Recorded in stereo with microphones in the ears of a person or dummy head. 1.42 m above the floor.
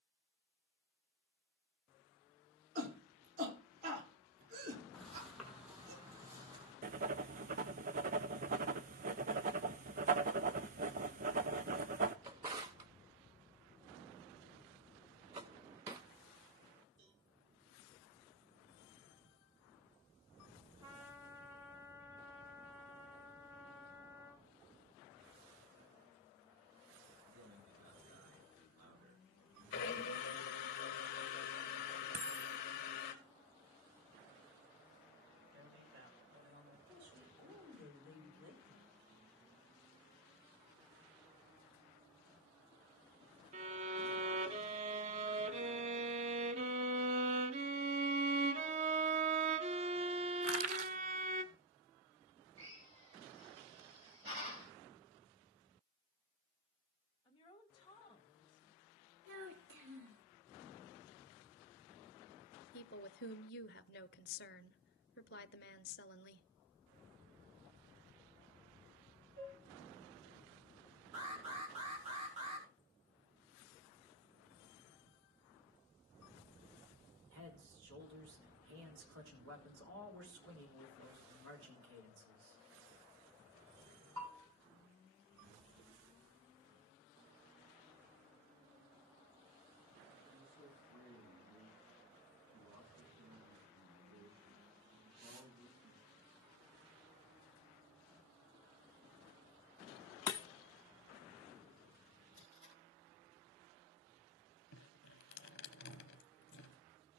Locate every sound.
2.8 s a shout: 45° right (ahead or behind), 4.5 m
4.9 s footsteps: centre (ahead or behind), 3 m; by 6.7 s 25° right (ahead or behind), 3 m
6.8 s writing: 40° right (ahead or behind), 0.8 m
12.2 s a drawer: 20° right (ahead or behind), 0.6 m
17.0 s a cowbell: 70° right (ahead or behind), 7 m
20.8 s a trumpet: 15° right (ahead or behind), 2 m
27.3 s a man speaking: 55° right (ahead or behind), 9 m
29.7 s a blender: 50° left (ahead or behind), 1.9 m
32.1 s a dropped coin: 15° right (ahead or behind), 0.9 m
35.5 s a man speaking: 65° right (ahead or behind), 6.5 m
36.9 s a woman speaking: 85° right, 9 m
43.5 s a violin: 40° right (ahead or behind), 0.8 m
50.4 s crushing: 40° right (ahead or behind), 1.3 m
52.6 s a drill: 35° right (ahead or behind), 3.5 m
57.2 s a woman speaking: 25° left (ahead or behind), 2.5 m
59.3 s a child speaking: 65° right (ahead or behind), 1.5 m
62.7 s a woman speaking: 55° left (ahead or behind), 0.6 m
69.4 s dishes clattering: 70° right (ahead or behind), 9 m
71.1 s an alarm: 25° right (ahead or behind), 2.5 m
77.3 s a man speaking: 70° right (ahead or behind), 3.5 m
84.2 s a bell: 85° right, 7 m
90.3 s a man speaking: 85° right, 8 m
95.1 s a whoosh: 60° right (ahead or behind), 9 m
100.3 s breaking glass: 20° left (ahead or behind), 0.7 m
102.3 s tape being pulled: 40° right (ahead or behind), 4 m
104.7 s dripping: 65° left (ahead or behind), 0.8 m